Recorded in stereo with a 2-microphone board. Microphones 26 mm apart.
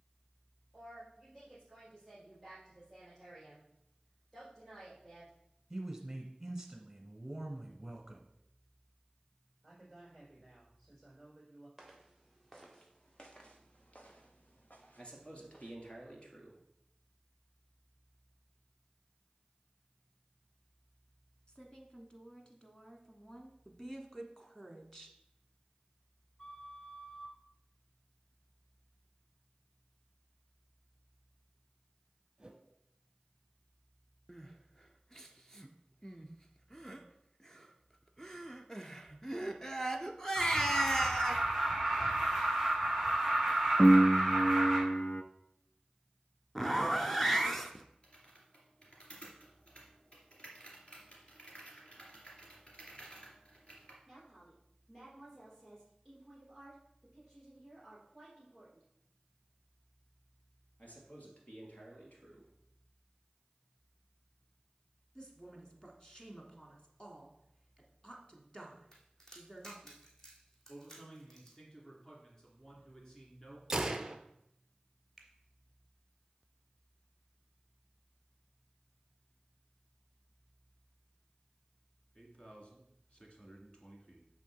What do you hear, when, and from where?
0.7 s a woman speaking: 15° left (ahead or behind), 4 m
5.7 s a man speaking: 10° right (ahead or behind), 1.1 m
9.6 s a man speaking: 20° left (ahead or behind), 5.5 m
11.8 s footsteps: 5° left (ahead or behind), 2.5 m; by 15.7 s 85° left, 2.5 m
15.0 s a man speaking: 40° left (ahead or behind), 2.0 m
21.5 s a woman speaking: 25° left (ahead or behind), 1.1 m
23.6 s a woman speaking: 20° left (ahead or behind), 1.1 m
26.4 s a flute: 20° left (ahead or behind), 1.9 m
32.4 s a whoosh: 20° right (ahead or behind), 1.2 m
34.3 s crying: 15° left (ahead or behind), 0.7 m
40.4 s an alarm: 5° right (ahead or behind), 5 m
43.8 s a piano: 45° left (ahead or behind), 0.5 m
46.5 s a zipper: 10° left (ahead or behind), 0.7 m
48.0 s typing on a keyboard: 40° left (ahead or behind), 2 m
54.1 s a woman speaking: 20° left (ahead or behind), 4 m
60.8 s a man speaking: 60° left (ahead or behind), 2.5 m
65.2 s a woman speaking: 25° left (ahead or behind), 1.5 m
68.9 s a crack: 20° left (ahead or behind), 2.5 m
70.7 s a man speaking: 25° left (ahead or behind), 2.0 m
73.7 s a gunshot: 15° right (ahead or behind), 0.7 m
75.2 s a finger snap: 10° left (ahead or behind), 2 m
82.2 s a man speaking: 40° left (ahead or behind), 1.8 m